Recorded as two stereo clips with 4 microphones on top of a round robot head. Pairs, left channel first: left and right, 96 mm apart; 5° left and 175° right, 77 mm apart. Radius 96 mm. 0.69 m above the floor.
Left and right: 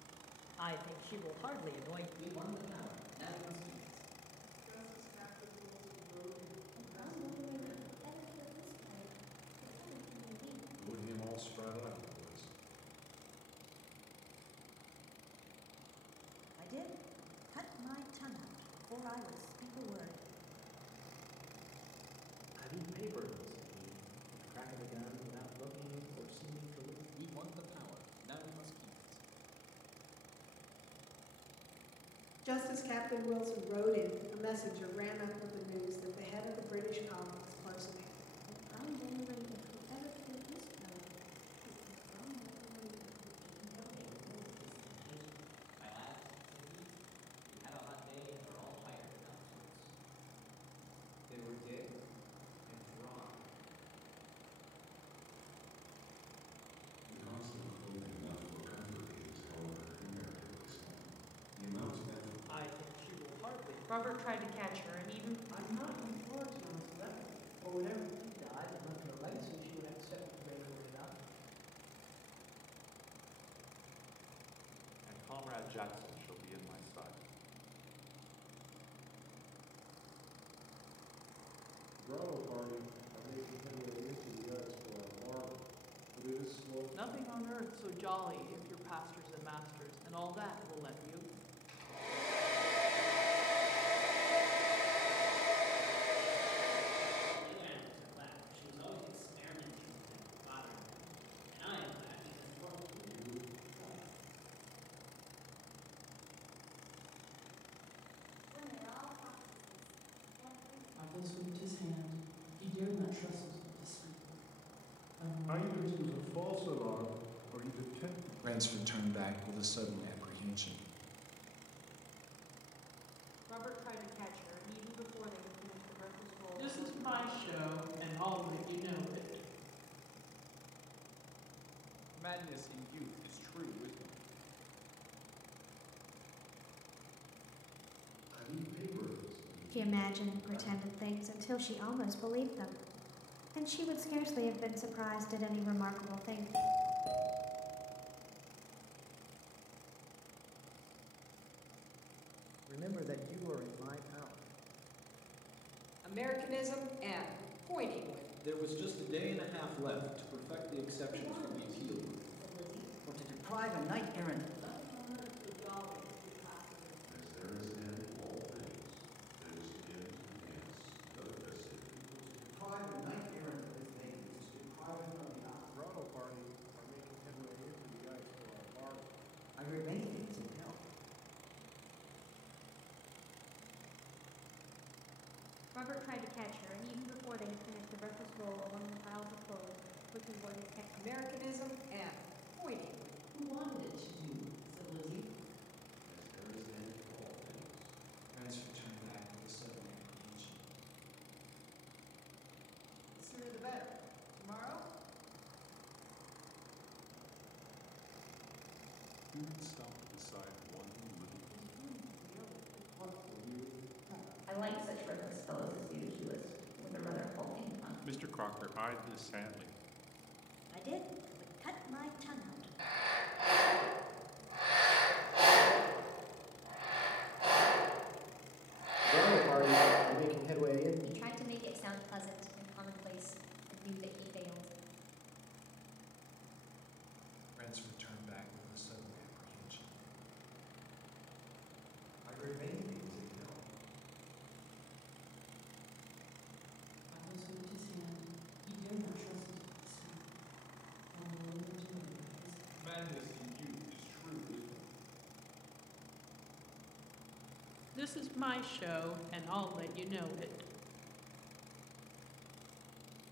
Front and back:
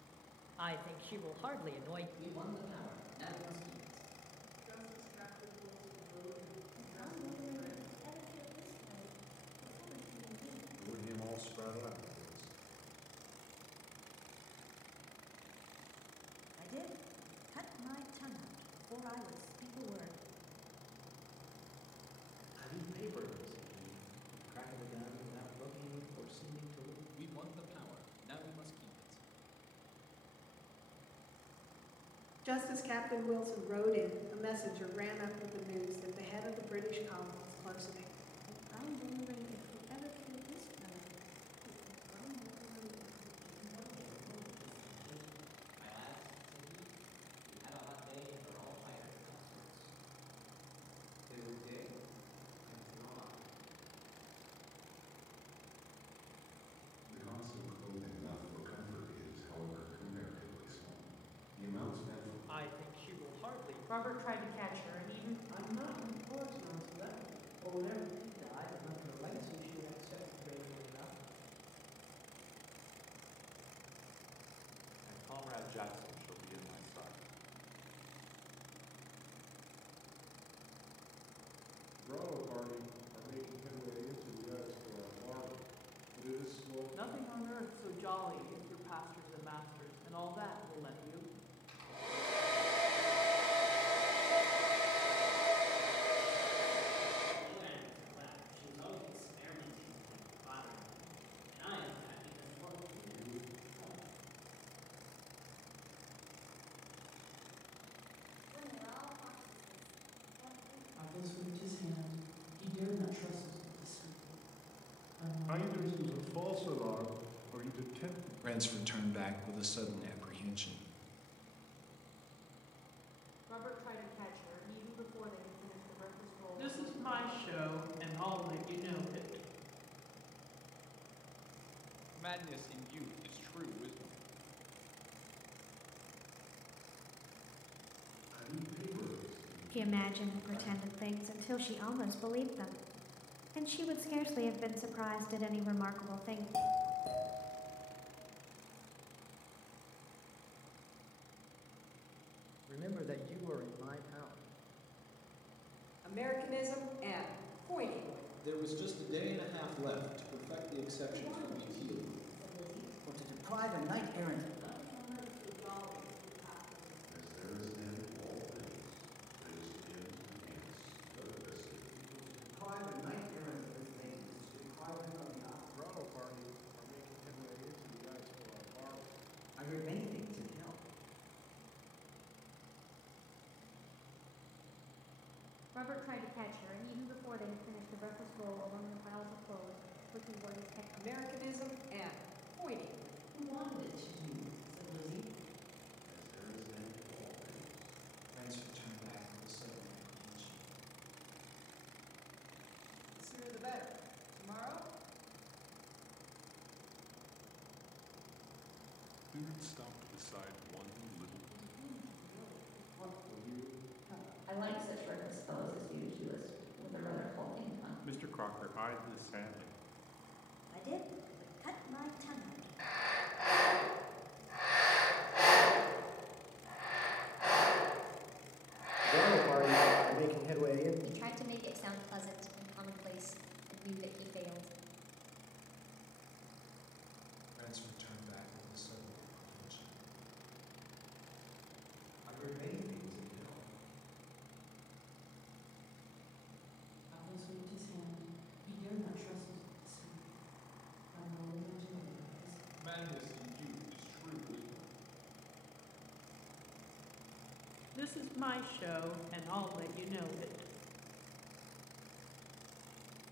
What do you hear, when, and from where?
0.6 s a woman speaking: 130° left, 0.5 m
2.2 s a man speaking: 160° right, 2 m
4.7 s a woman speaking: 145° right, 1.9 m
6.8 s a woman speaking: 70° right, 1.1 m
10.8 s a man speaking: 70° left, 0.8 m
16.5 s a woman speaking: 135° right, 0.6 m
22.6 s a man speaking: 65° right, 1.0 m
27.1 s a man speaking: 75° right, 0.6 m
32.5 s a woman speaking: 125° left, 0.9 m
38.5 s a woman speaking: 105° left, 1.2 m
41.8 s a woman speaking: 175° right, 1.8 m
43.4 s a woman speaking: 110° right, 3 m
45.8 s a man speaking: 150° left, 1.6 m
51.3 s a man speaking: 140° left, 2.5 m
57.1 s a man speaking: 110° right, 2.5 m
62.5 s a woman speaking: 125° left, 0.8 m
63.9 s a woman speaking: 10° right, 1.0 m
65.5 s a woman speaking: straight behind, 1.4 m
68.2 s a man speaking: 135° right, 1.1 m
75.1 s a man speaking: 35° left, 0.9 m
82.0 s a man speaking: 85° right, 0.6 m
86.9 s a woman speaking: 10° right, 0.8 m
91.7 s a hair dryer: straight behind, 1.5 m
97.4 s a man speaking: 115° right, 2 m
102.6 s a man speaking: 140° right, 2.5 m
108.5 s a woman speaking: 155° right, 3 m
111.0 s a woman speaking: 135° right, 2.5 m
115.5 s a man speaking: 105° left, 0.7 m
118.4 s a man speaking: 95° right, 0.6 m
123.5 s a woman speaking: 40° left, 0.8 m
126.6 s a woman speaking: 105° right, 1.2 m
132.2 s a man speaking: 70° left, 0.6 m
138.3 s a man speaking: 130° right, 1.5 m
139.7 s a woman speaking: 60° left, 0.5 m
146.5 s a doorbell: 150° right, 1.1 m
152.7 s a man speaking: 110° right, 0.5 m
156.0 s a woman speaking: 10° left, 1.1 m
158.4 s a man speaking: 160° right, 1.1 m
161.1 s a woman speaking: 120° right, 1.3 m
163.1 s a man speaking: 170° left, 0.8 m
164.6 s a woman speaking: 120° right, 2.5 m
167.0 s a man speaking: 155° right, 2.5 m
172.1 s a man speaking: 110° right, 2.5 m
175.7 s a man speaking: 65° right, 0.7 m
179.6 s a man speaking: 60° right, 1.2 m
185.8 s a woman speaking: 170° left, 0.5 m
190.9 s a woman speaking: 135° right, 0.9 m
193.3 s a woman speaking: 130° right, 3 m
196.0 s a man speaking: 105° right, 3 m
198.3 s a man speaking: 150° right, 2.5 m
203.2 s a woman speaking: 145° left, 1.1 m
209.3 s a man speaking: 110° left, 0.7 m
211.5 s a woman speaking: 160° right, 1.3 m
213.0 s a man speaking: 75° right, 1.4 m
214.5 s a woman speaking: 170° left, 1.4 m
218.0 s a man speaking: 5° right, 0.6 m
220.6 s a woman speaking: 20° left, 0.9 m
222.8 s breathing: 75° right, 1.2 m
229.0 s a man speaking: 55° left, 0.8 m
231.0 s a woman speaking: 150° left, 0.8 m
237.6 s a man speaking: 20° left, 1.0 m
242.3 s a man speaking: 175° left, 2.5 m
247.1 s a woman speaking: 105° right, 2.5 m
252.8 s a man speaking: 175° left, 1.8 m
257.9 s a woman speaking: straight ahead, 0.6 m